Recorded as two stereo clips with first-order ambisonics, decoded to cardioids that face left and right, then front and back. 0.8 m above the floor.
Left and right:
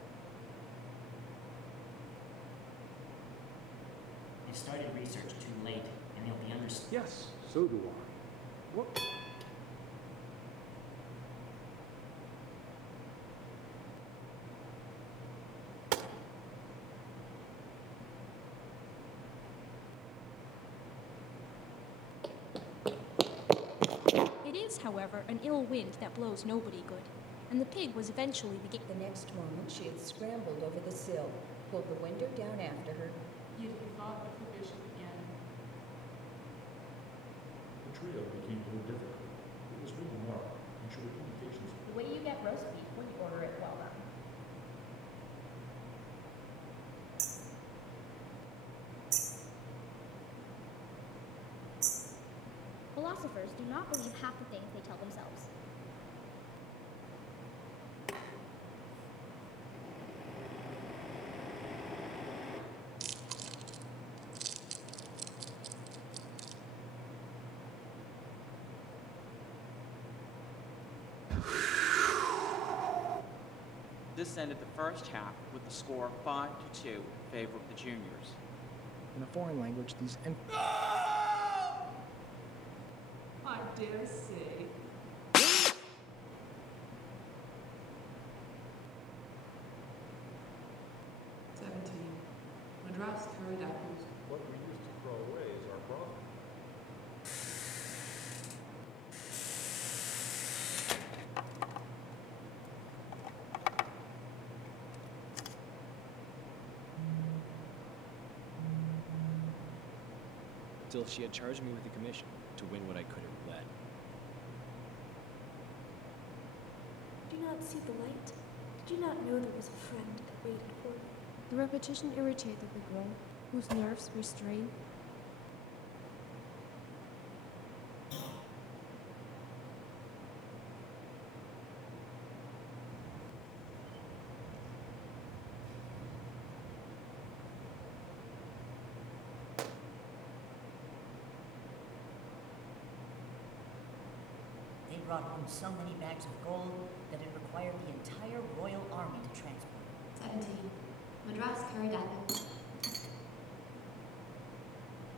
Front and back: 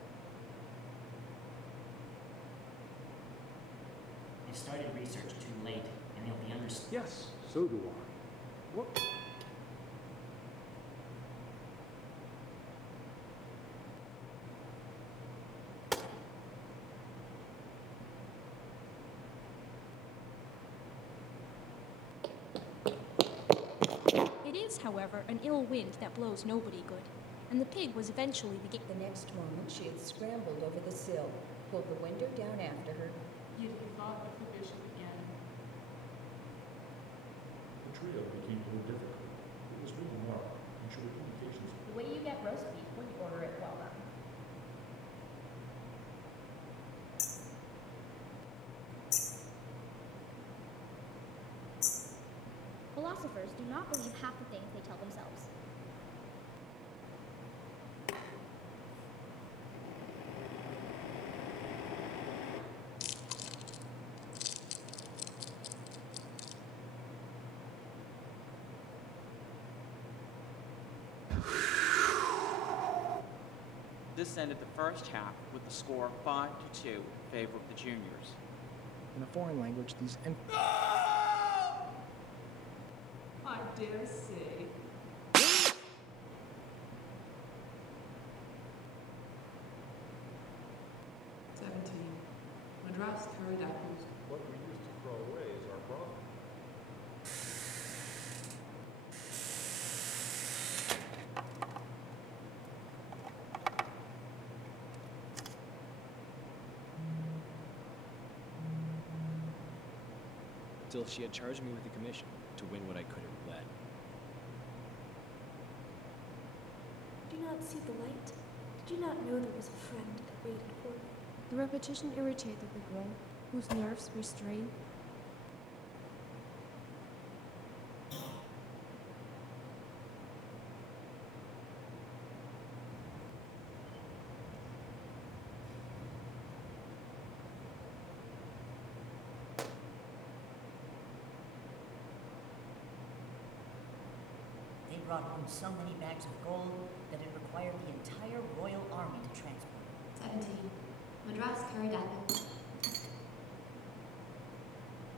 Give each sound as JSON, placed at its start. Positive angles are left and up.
{"t": 4.5, "sound": "a man speaking", "azimuth_deg": 90, "distance_m": 8.0}
{"t": 6.9, "sound": "a man speaking", "azimuth_deg": -85, "distance_m": 1.5}
{"t": 8.9, "sound": "a bell", "azimuth_deg": -175, "distance_m": 3.0}
{"t": 15.9, "sound": "a gunshot", "azimuth_deg": -95, "distance_m": 1.7}
{"t": 22.2, "sound": "running footsteps", "azimuth_deg": -175, "distance_m": 1.6}
{"t": 24.4, "sound": "a woman speaking", "azimuth_deg": 40, "distance_m": 1.1}
{"t": 28.9, "sound": "a woman speaking", "azimuth_deg": -145, "distance_m": 4.0}
{"t": 33.6, "sound": "a woman speaking", "azimuth_deg": -5, "distance_m": 7.0}
{"t": 37.8, "sound": "a man speaking", "azimuth_deg": 170, "distance_m": 9.0}
{"t": 41.9, "sound": "a woman speaking", "azimuth_deg": 75, "distance_m": 3.5}
{"t": 47.2, "sound": "hammering", "azimuth_deg": -50, "distance_m": 6.5}
{"t": 53.0, "sound": "a woman speaking", "azimuth_deg": 125, "distance_m": 1.4}
{"t": 58.1, "sound": "boiling", "azimuth_deg": 15, "distance_m": 4.0}
{"t": 63.0, "sound": "chewing", "azimuth_deg": -35, "distance_m": 2.0}
{"t": 71.3, "sound": "a whoosh", "azimuth_deg": -140, "distance_m": 1.0}
{"t": 74.2, "sound": "a woman speaking", "azimuth_deg": 20, "distance_m": 1.8}
{"t": 79.2, "sound": "a man speaking", "azimuth_deg": -150, "distance_m": 0.9}
{"t": 80.5, "sound": "a scream", "azimuth_deg": -10, "distance_m": 5.0}
{"t": 83.4, "sound": "a woman speaking", "azimuth_deg": -60, "distance_m": 7.5}
{"t": 85.3, "sound": "a drill", "azimuth_deg": 135, "distance_m": 0.7}
{"t": 91.6, "sound": "a woman speaking", "azimuth_deg": -15, "distance_m": 9.0}
{"t": 94.3, "sound": "a man speaking", "azimuth_deg": 65, "distance_m": 3.0}
{"t": 97.2, "sound": "a squeak", "azimuth_deg": 135, "distance_m": 0.5}
{"t": 101.4, "sound": "a running tap", "azimuth_deg": 110, "distance_m": 1.1}
{"t": 107.0, "sound": "a phone buzzing", "azimuth_deg": -95, "distance_m": 0.8}
{"t": 110.9, "sound": "a man speaking", "azimuth_deg": -90, "distance_m": 0.8}
{"t": 117.3, "sound": "a woman speaking", "azimuth_deg": 80, "distance_m": 3.0}
{"t": 121.5, "sound": "a woman speaking", "azimuth_deg": 100, "distance_m": 1.2}
{"t": 123.7, "sound": "a whoosh", "azimuth_deg": -35, "distance_m": 3.0}
{"t": 128.1, "sound": "a clunk", "azimuth_deg": 65, "distance_m": 7.5}
{"t": 132.9, "sound": "a camera shutter", "azimuth_deg": -100, "distance_m": 2.5}
{"t": 139.6, "sound": "a gunshot", "azimuth_deg": -105, "distance_m": 1.1}
{"t": 144.9, "sound": "a man speaking", "azimuth_deg": -140, "distance_m": 4.5}
{"t": 150.2, "sound": "a woman speaking", "azimuth_deg": 50, "distance_m": 10.0}
{"t": 152.3, "sound": "a rattle", "azimuth_deg": -165, "distance_m": 3.5}